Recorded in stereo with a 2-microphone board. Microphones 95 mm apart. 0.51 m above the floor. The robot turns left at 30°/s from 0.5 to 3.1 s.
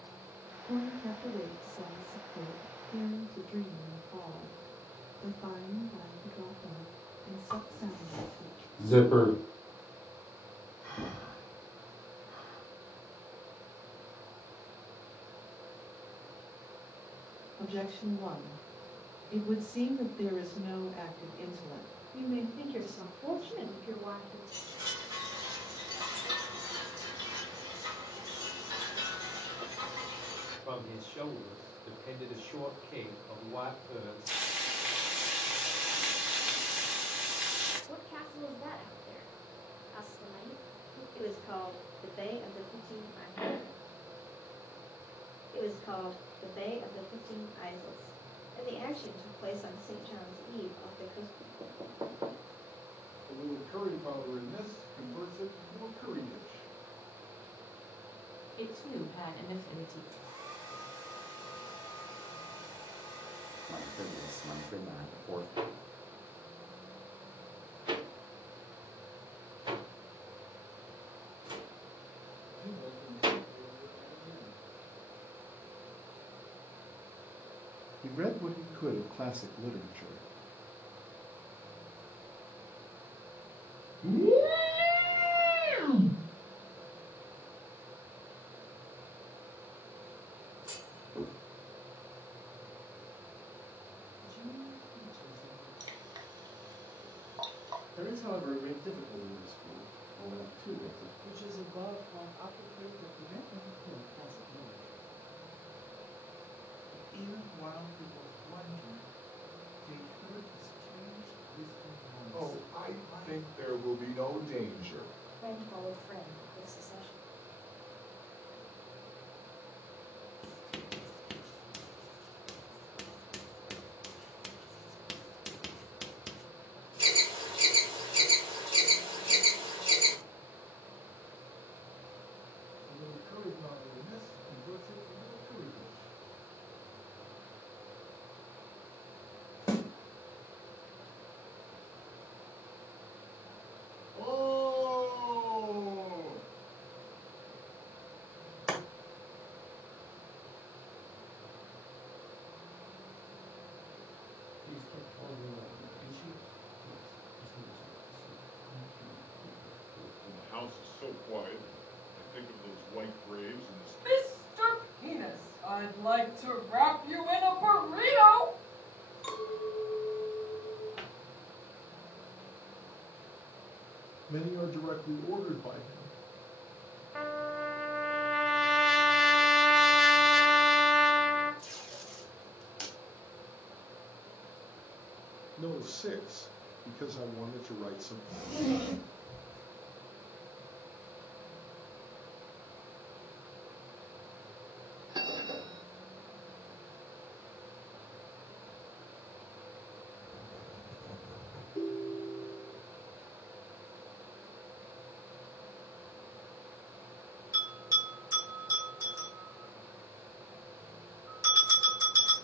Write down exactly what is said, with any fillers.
One calculates size support appearing to drain and fall, with volume line drop-off and sub-satellites which... Zipper. Objection one. It would seem that there is no active intellect. You may think yourself fortunate if your wife is... From his shoulders depended a short cape of white furs. What castle is that out there? asked the knight. It was called the Bay of the Fifteen Isles. It was called the Bay of the Fifteen Isles, and the action took place on Saint John's Eve off the coast. A little curry powder in this converts it into a curry dish. It too had an affinity. My goodness, my goodness, the fourth. He read what he could of classic literature. There is, however, a great difficulty in this school, or not too great, which is above on appropriate to prevent any good classic literature. Even while he was wondering, they heard a strange whispering noise. Oh, I think there will be no danger. Friend followed friend with secession. The house is so quiet. I think of those white graves and this... Mister Penis, I'd like to wrap you in a burrito! Many are directly ordered by him. No, six, because I wanted to write some...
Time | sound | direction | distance
0.6 | a woman speaking | 100° right | 1.7 m
7.5 | a zipper | 15° left (ahead or behind) | 1.6 m
10.8 | breathing | 20° left (ahead or behind) | 2.5 m
17.6 | a woman speaking | centre (ahead or behind) | 1.5 m
22.1 | a woman speaking | 10° right (ahead or behind) | 1.0 m
24.5 | a chime | 45° right (ahead or behind) | 1.9 m
30.6 | a man speaking | 20° right (ahead or behind) | 1.7 m
34.3 | frying | 15° right (ahead or behind) | 1.0 m
37.9 | a woman speaking | 5° left (ahead or behind) | 1.0 m
41.1 | a woman speaking | 15° left (ahead or behind) | 1.0 m
43.4 | a pop | 25° left (ahead or behind) | 1.2 m
45.5 | a woman speaking | 25° left (ahead or behind) | 1.1 m
51.4 | knocking | 45° right (ahead or behind) | 0.9 m
53.3 | a man speaking | 15° right (ahead or behind) | 3 m
58.6 | a woman speaking | 45° left (ahead or behind) | 1.0 m
60.1 | a hair dryer | 35° right (ahead or behind) | 2.5 m
63.7 | a man speaking | 25° right (ahead or behind) | 0.8 m
65.6 | hammering | 55° right (ahead or behind) | 0.6 m
72.5 | a man speaking | 65° right (ahead or behind) | 2.0 m
78.0 | a man speaking | 15° right (ahead or behind) | 0.7 m
84.0 | a scream | 30° right (ahead or behind) | 2.5 m
90.7 | a clunk | 25° right (ahead or behind) | 1.8 m
94.2 | a woman speaking | 45° right (ahead or behind) | 1.7 m
95.8 | dripping | 50° right (ahead or behind) | 0.7 m
98.0 | a man speaking | 20° right (ahead or behind) | 2.5 m
101.2 | a woman speaking | 35° right (ahead or behind) | 1.0 m
103.2 | a man speaking | 20° right (ahead or behind) | 3.5 m
106.9 | a man speaking | 35° left (ahead or behind) | 1.4 m
112.3 | a man speaking | 20° right (ahead or behind) | 1.6 m
115.4 | a woman speaking | 5° left (ahead or behind) | 1.0 m
120.4 | writing | centre (ahead or behind) | 0.6 m
127.0 | an alarm | 80° right | 2.5 m
132.9 | a man speaking | 45° right (ahead or behind) | 2.5 m
139.7 | a snare drum | 35° left (ahead or behind) | 1.0 m
144.1 | a shout | 35° right (ahead or behind) | 2 m
148.7 | chopping | centre (ahead or behind) | 1.5 m
154.6 | a man speaking | 60° right (ahead or behind) | 2.5 m
160.2 | a man speaking | 15° left (ahead or behind) | 1.2 m
164.1 | a shout | 30° right (ahead or behind) | 1.3 m
169.2 | a clink | 5° left (ahead or behind) | 1.0 m
171.0 | a cupboard door | 5° right (ahead or behind) | 1.2 m
174.3 | a man speaking | 50° left (ahead or behind) | 1.0 m
177.2 | a trumpet | centre (ahead or behind) | 0.5 m
181.6 | tape being pulled | 5° left (ahead or behind) | 0.9 m
185.6 | a man speaking | 5° right (ahead or behind) | 0.7 m
188.3 | a zipper | 10° right (ahead or behind) | 3 m
195.1 | a bell | 50° right (ahead or behind) | 0.6 m
200.2 | writing | 5° left (ahead or behind) | 1.5 m
201.8 | a ringtone | 40° left (ahead or behind) | 1.1 m
207.5 | a bell | 35° right (ahead or behind) | 1.9 m